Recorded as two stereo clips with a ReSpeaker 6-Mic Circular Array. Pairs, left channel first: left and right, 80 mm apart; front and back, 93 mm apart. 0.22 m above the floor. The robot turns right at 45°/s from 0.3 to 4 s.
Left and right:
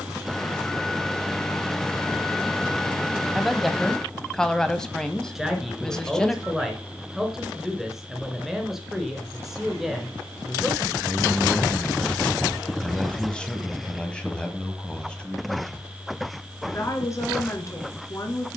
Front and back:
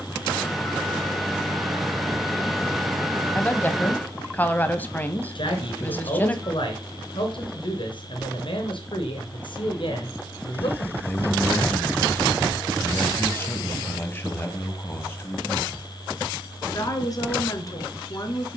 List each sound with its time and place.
3.4 s a woman speaking: 5° right, 1.1 m; by 6.3 s 25° left, 1.1 m
5.3 s a man speaking: 5° right, 2.5 m
11.0 s a man speaking: 30° left, 1.4 m
16.7 s a woman speaking: 45° left, 2.5 m